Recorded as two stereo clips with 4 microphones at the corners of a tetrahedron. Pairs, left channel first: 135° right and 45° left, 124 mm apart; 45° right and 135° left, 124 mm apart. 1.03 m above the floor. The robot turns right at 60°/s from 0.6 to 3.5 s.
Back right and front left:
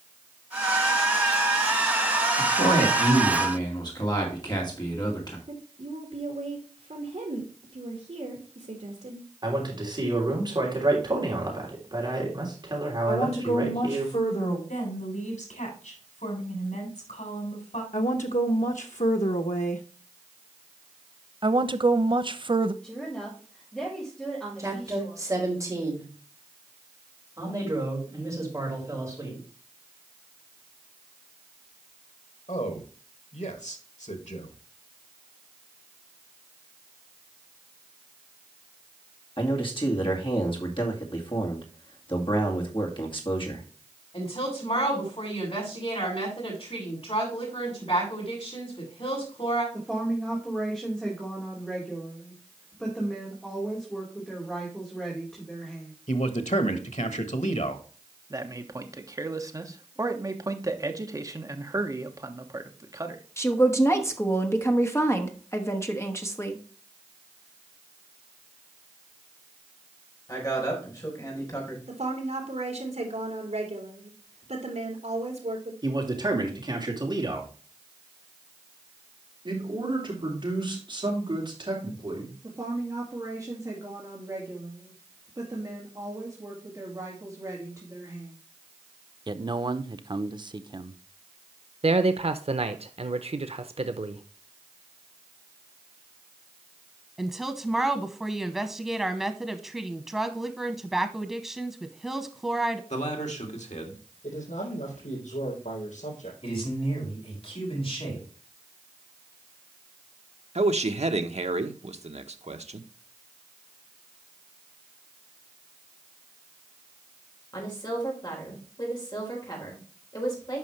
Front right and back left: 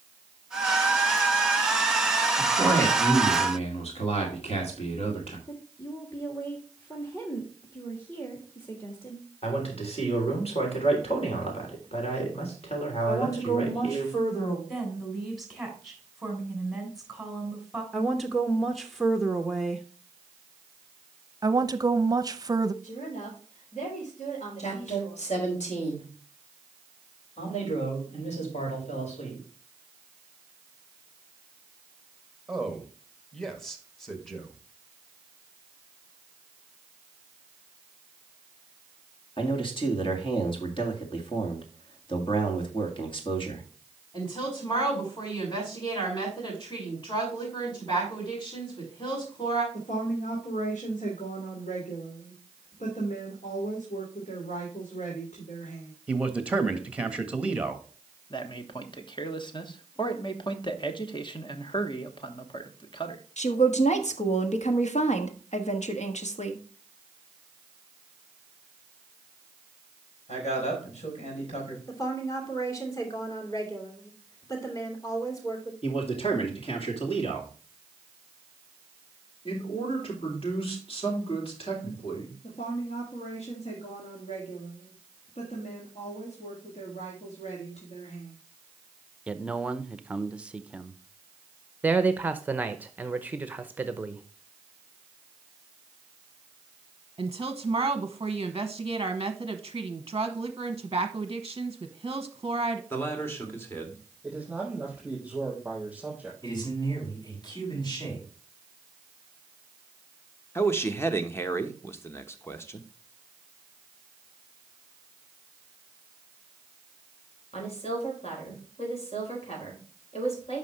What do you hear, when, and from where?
2.4 s a man speaking: 145° right, 2 m; by 5.4 s 80° right, 2 m
5.5 s a woman speaking: 25° left, 1.7 m
9.4 s a man speaking: 10° right, 3.5 m
13.1 s a woman speaking: 105° right, 4.5 m
14.7 s a woman speaking: 135° right, 4 m
17.9 s a woman speaking: 135° right, 0.9 m
21.4 s a woman speaking: 85° left, 0.7 m
22.8 s a woman speaking: 50° right, 3.5 m
24.6 s a woman speaking: 20° right, 4 m
27.4 s a man speaking: 20° right, 5 m
32.5 s a man speaking: 130° right, 1.9 m
39.4 s a man speaking: 90° right, 2 m
44.1 s a woman speaking: 95° right, 6 m
49.7 s a woman speaking: 50° right, 2.5 m
56.1 s a man speaking: 145° right, 1.4 m
58.3 s a man speaking: 10° right, 1.1 m
63.4 s a woman speaking: 65° right, 1.3 m
70.3 s a man speaking: 75° right, 4 m
71.9 s a woman speaking: 20° left, 3 m
75.8 s a man speaking: 10° right, 2.5 m
79.5 s a man speaking: 5° right, 3.5 m
82.4 s a woman speaking: 20° right, 2 m
89.3 s a man speaking: 60° left, 0.6 m
91.8 s a man speaking: 60° left, 0.6 m
97.2 s a woman speaking: 130° left, 0.9 m
102.9 s a man speaking: 115° right, 2.5 m
104.2 s a man speaking: 145° right, 4.5 m
106.4 s a man speaking: 100° right, 6.5 m
110.5 s a man speaking: 25° left, 1.0 m
117.5 s a woman speaking: 80° right, 4 m